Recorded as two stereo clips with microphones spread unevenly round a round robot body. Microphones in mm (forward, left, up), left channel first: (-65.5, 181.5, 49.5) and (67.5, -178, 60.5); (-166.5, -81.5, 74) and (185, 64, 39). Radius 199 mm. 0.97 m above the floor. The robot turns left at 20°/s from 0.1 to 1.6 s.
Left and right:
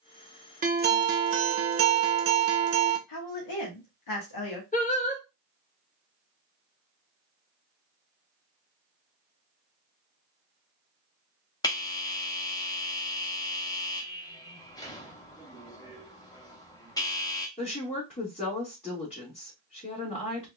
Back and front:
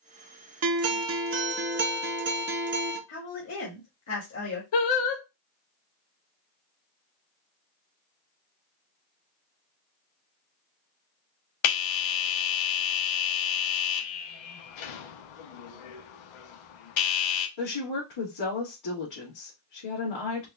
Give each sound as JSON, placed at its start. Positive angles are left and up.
{"t": 0.6, "sound": "a guitar", "azimuth_deg": -5, "distance_m": 1.0}
{"t": 3.1, "sound": "a woman speaking", "azimuth_deg": 150, "distance_m": 1.6}
{"t": 4.7, "sound": "singing", "azimuth_deg": 180, "distance_m": 0.9}
{"t": 11.6, "sound": "a bell", "azimuth_deg": -170, "distance_m": 0.8}
{"t": 17.6, "sound": "a woman speaking", "azimuth_deg": -175, "distance_m": 2.0}